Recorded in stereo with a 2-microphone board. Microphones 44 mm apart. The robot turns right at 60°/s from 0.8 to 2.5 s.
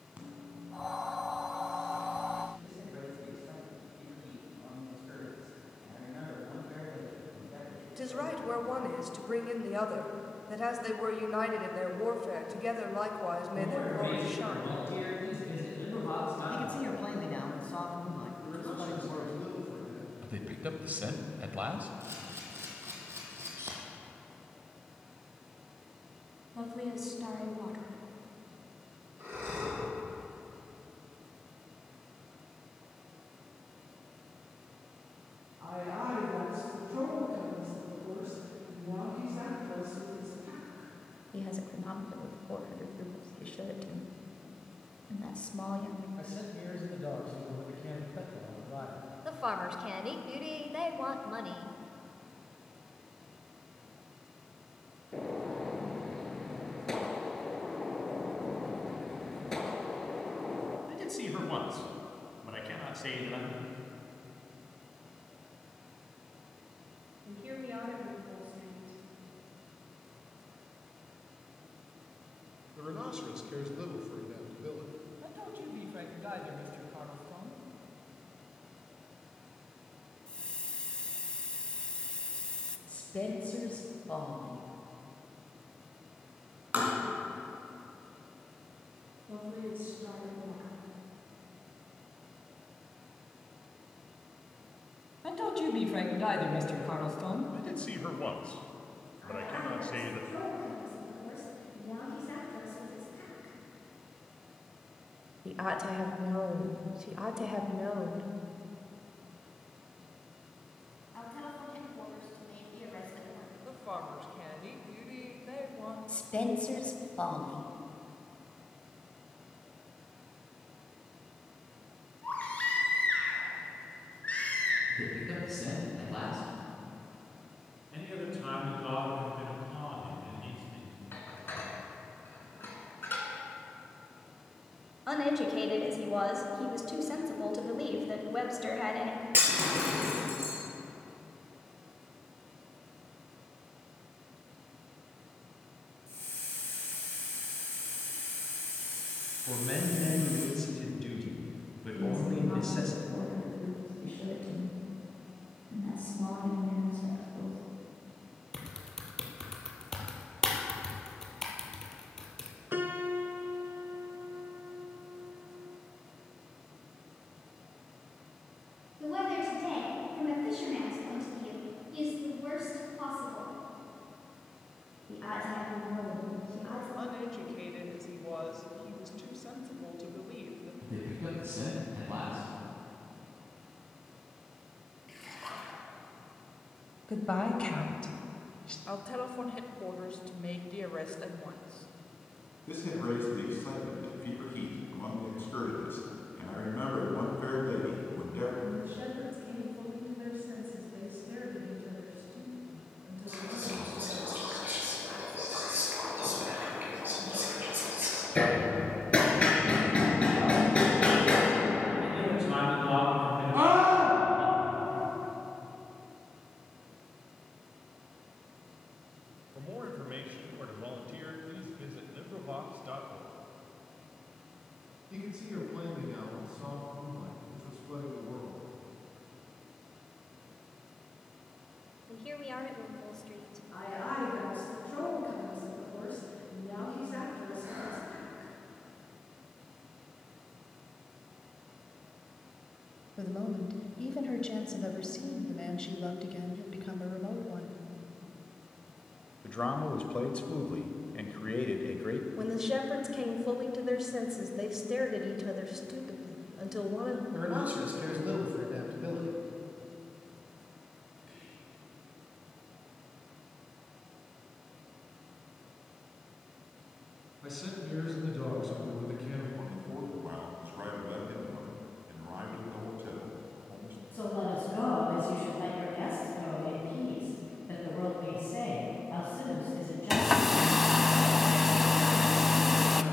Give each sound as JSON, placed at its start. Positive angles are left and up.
{"t": 0.2, "sound": "a microwave", "azimuth_deg": -140, "distance_m": 2.0}
{"t": 2.6, "sound": "a man speaking", "side_deg": -5, "distance_m": 2.0}
{"t": 8.0, "sound": "a woman speaking", "side_deg": -5, "distance_m": 1.1}
{"t": 13.6, "sound": "a man speaking", "side_deg": 70, "distance_m": 2.0}
{"t": 16.5, "sound": "a man speaking", "side_deg": 30, "distance_m": 1.8}
{"t": 18.4, "sound": "a man speaking", "side_deg": 40, "distance_m": 3.5}
{"t": 20.2, "sound": "a man speaking", "side_deg": -40, "distance_m": 1.2}
{"t": 22.0, "sound": "a camera shutter", "side_deg": -70, "distance_m": 2.0}
{"t": 26.6, "sound": "a woman speaking", "side_deg": -10, "distance_m": 2.0}
{"t": 29.2, "sound": "breathing", "side_deg": -80, "distance_m": 5.0}
{"t": 35.6, "sound": "a woman speaking", "side_deg": -65, "distance_m": 3.0}
{"t": 41.3, "sound": "a woman speaking", "side_deg": 25, "distance_m": 0.9}
{"t": 46.2, "sound": "a man speaking", "side_deg": 30, "distance_m": 1.4}
{"t": 49.2, "sound": "a woman speaking", "side_deg": -15, "distance_m": 0.9}
{"t": 55.1, "sound": "a gunshot", "side_deg": 10, "distance_m": 1.3}
{"t": 60.9, "sound": "a man speaking", "side_deg": 5, "distance_m": 2.0}
{"t": 67.2, "sound": "a woman speaking", "side_deg": -40, "distance_m": 1.3}
{"t": 72.8, "sound": "a man speaking", "side_deg": -15, "distance_m": 1.4}
{"t": 75.2, "sound": "a man speaking", "side_deg": -50, "distance_m": 1.5}
{"t": 80.3, "sound": "a hiss", "side_deg": 20, "distance_m": 0.7}
{"t": 82.9, "sound": "a woman speaking", "side_deg": 35, "distance_m": 1.2}
{"t": 86.7, "sound": "tapping", "side_deg": -40, "distance_m": 3.5}
{"t": 89.3, "sound": "a woman speaking", "side_deg": -55, "distance_m": 5.0}
{"t": 95.2, "sound": "a man speaking", "side_deg": 10, "distance_m": 1.8}
{"t": 97.5, "sound": "a man speaking", "side_deg": 25, "distance_m": 1.0}
{"t": 99.2, "sound": "a woman speaking", "side_deg": 75, "distance_m": 4.5}
{"t": 105.5, "sound": "a woman speaking", "side_deg": -15, "distance_m": 1.1}
{"t": 111.1, "sound": "a woman speaking", "side_deg": 30, "distance_m": 3.0}
{"t": 113.7, "sound": "a woman speaking", "side_deg": 0, "distance_m": 1.1}
{"t": 116.1, "sound": "a woman speaking", "side_deg": 30, "distance_m": 1.3}
{"t": 122.2, "sound": "a baby crying", "side_deg": 35, "distance_m": 2.5}
{"t": 124.9, "sound": "a man speaking", "side_deg": 5, "distance_m": 3.5}
{"t": 127.9, "sound": "a man speaking", "side_deg": -5, "distance_m": 4.5}
{"t": 131.1, "sound": "dishes clattering", "side_deg": 55, "distance_m": 2.5}
{"t": 135.1, "sound": "a woman speaking", "side_deg": -5, "distance_m": 1.5}
{"t": 139.3, "sound": "breaking glass", "side_deg": -55, "distance_m": 3.5}
{"t": 146.1, "sound": "a hiss", "side_deg": 70, "distance_m": 4.5}
{"t": 149.5, "sound": "a man speaking", "side_deg": 10, "distance_m": 1.6}
{"t": 151.9, "sound": "a woman speaking", "side_deg": 45, "distance_m": 5.5}
{"t": 158.5, "sound": "typing on a keyboard", "side_deg": 15, "distance_m": 1.8}
{"t": 162.7, "sound": "a piano", "side_deg": -55, "distance_m": 0.6}
{"t": 169.0, "sound": "a woman speaking", "side_deg": -15, "distance_m": 3.0}
{"t": 175.1, "sound": "a woman speaking", "side_deg": 30, "distance_m": 3.5}
{"t": 177.0, "sound": "a woman speaking", "side_deg": 10, "distance_m": 1.6}
{"t": 180.8, "sound": "a man speaking", "side_deg": -65, "distance_m": 2.0}
{"t": 185.1, "sound": "a splash", "side_deg": 0, "distance_m": 2.0}
{"t": 187.1, "sound": "a woman speaking", "side_deg": 25, "distance_m": 1.2}
{"t": 188.9, "sound": "a woman speaking", "side_deg": 25, "distance_m": 0.9}
{"t": 192.7, "sound": "a man speaking", "side_deg": 55, "distance_m": 3.0}
{"t": 198.6, "sound": "a woman speaking", "side_deg": -50, "distance_m": 2.0}
{"t": 203.3, "sound": "whispering", "side_deg": -50, "distance_m": 5.0}
{"t": 208.3, "sound": "hammering", "side_deg": 25, "distance_m": 3.0}
{"t": 212.0, "sound": "a man speaking", "side_deg": -20, "distance_m": 4.5}
{"t": 213.5, "sound": "a scream", "side_deg": -60, "distance_m": 2.0}
{"t": 219.6, "sound": "a man speaking", "side_deg": -40, "distance_m": 1.1}
{"t": 225.1, "sound": "a man speaking", "side_deg": -25, "distance_m": 3.5}
{"t": 232.1, "sound": "a woman speaking", "side_deg": 15, "distance_m": 0.9}
{"t": 233.7, "sound": "a woman speaking", "side_deg": 40, "distance_m": 4.5}
{"t": 237.6, "sound": "breathing", "side_deg": -45, "distance_m": 3.5}
{"t": 243.2, "sound": "a woman speaking", "side_deg": 15, "distance_m": 1.3}
{"t": 249.4, "sound": "a man speaking", "side_deg": 30, "distance_m": 1.0}
{"t": 252.4, "sound": "a woman speaking", "side_deg": -10, "distance_m": 1.1}
{"t": 257.3, "sound": "a man speaking", "side_deg": -35, "distance_m": 2.5}
{"t": 261.3, "sound": "whispering", "side_deg": 0, "distance_m": 2.0}
{"t": 267.4, "sound": "a man speaking", "side_deg": 0, "distance_m": 3.5}
{"t": 269.6, "sound": "a man speaking", "side_deg": -50, "distance_m": 2.5}
{"t": 274.1, "sound": "a woman speaking", "side_deg": 50, "distance_m": 2.5}
{"t": 280.1, "sound": "a hair dryer", "side_deg": -10, "distance_m": 0.5}